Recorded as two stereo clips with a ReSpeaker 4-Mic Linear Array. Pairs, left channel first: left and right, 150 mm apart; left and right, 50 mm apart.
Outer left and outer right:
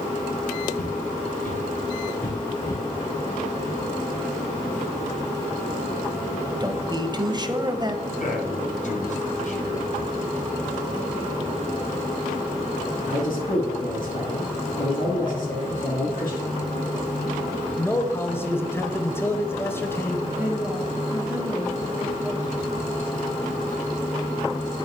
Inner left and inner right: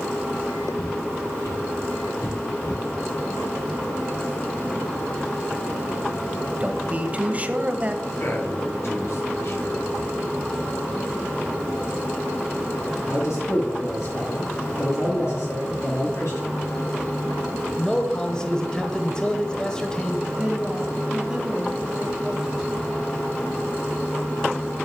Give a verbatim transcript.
Don't be too sure of that. I was proved to lifestyle. I was unnecessary and unchristian. No policy is attempted until it is ascertained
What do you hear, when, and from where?
0.8 s footsteps: 65° left (ahead or behind), 3 m; by 2.8 s 60° left (ahead or behind), 5.5 m
6.6 s a man speaking: 30° right (ahead or behind), 1.1 m
8.1 s a man speaking: 55° left (ahead or behind), 2.5 m
13.1 s a man speaking: 65° left (ahead or behind), 5 m
17.8 s a man speaking: 15° left (ahead or behind), 1.1 m
20.3 s a woman speaking: 10° right (ahead or behind), 4.5 m